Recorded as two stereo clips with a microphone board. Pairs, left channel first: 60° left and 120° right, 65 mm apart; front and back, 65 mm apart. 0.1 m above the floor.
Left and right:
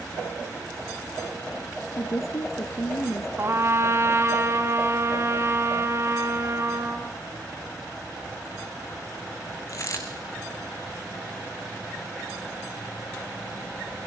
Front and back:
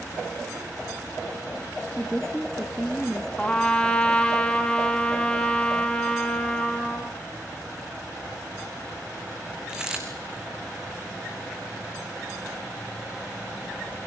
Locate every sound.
2.0 s a woman speaking: 80° left, 2 m
3.4 s a trumpet: 75° right, 3 m
9.7 s a dropped coin: 105° left, 3 m